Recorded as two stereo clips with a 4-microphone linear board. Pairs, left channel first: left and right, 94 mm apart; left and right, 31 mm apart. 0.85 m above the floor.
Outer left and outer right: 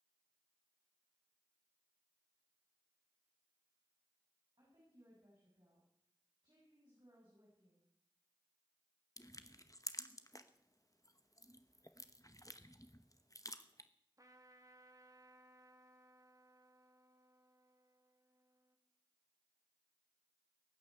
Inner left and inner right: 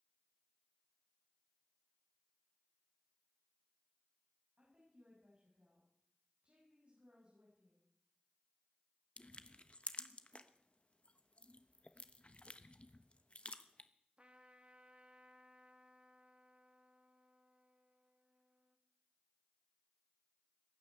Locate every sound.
4.6 s a woman speaking: 55° right (ahead or behind), 8 m
9.2 s crushing: 40° left (ahead or behind), 0.9 m
14.2 s a trumpet: 40° right (ahead or behind), 1.6 m